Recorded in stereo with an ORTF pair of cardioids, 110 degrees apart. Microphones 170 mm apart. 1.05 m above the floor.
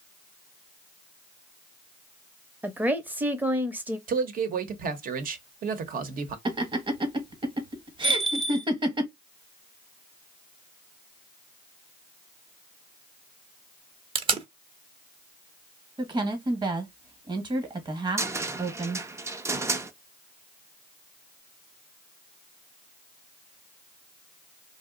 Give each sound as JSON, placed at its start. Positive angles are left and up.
{"t": 2.6, "sound": "a woman speaking", "azimuth_deg": -10, "distance_m": 0.8}
{"t": 4.1, "sound": "a man speaking", "azimuth_deg": -55, "distance_m": 0.9}
{"t": 6.5, "sound": "laughter", "azimuth_deg": -25, "distance_m": 1.2}
{"t": 8.0, "sound": "a bell", "azimuth_deg": 0, "distance_m": 0.6}
{"t": 14.2, "sound": "tape being pulled", "azimuth_deg": -30, "distance_m": 0.9}
{"t": 16.0, "sound": "a woman speaking", "azimuth_deg": -25, "distance_m": 1.2}
{"t": 18.2, "sound": "a cupboard door", "azimuth_deg": -15, "distance_m": 0.5}